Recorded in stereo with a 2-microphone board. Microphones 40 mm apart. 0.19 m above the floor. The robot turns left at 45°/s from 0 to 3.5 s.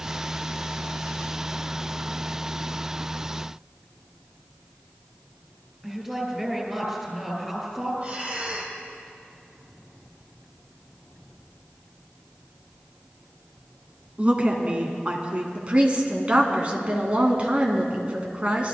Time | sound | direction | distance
5.8 | a woman speaking | 10° right (ahead or behind) | 2.5 m
8.0 | breathing | 35° right (ahead or behind) | 1.9 m
14.2 | a woman speaking | 35° right (ahead or behind) | 1.8 m
15.6 | a woman speaking | 30° right (ahead or behind) | 1.7 m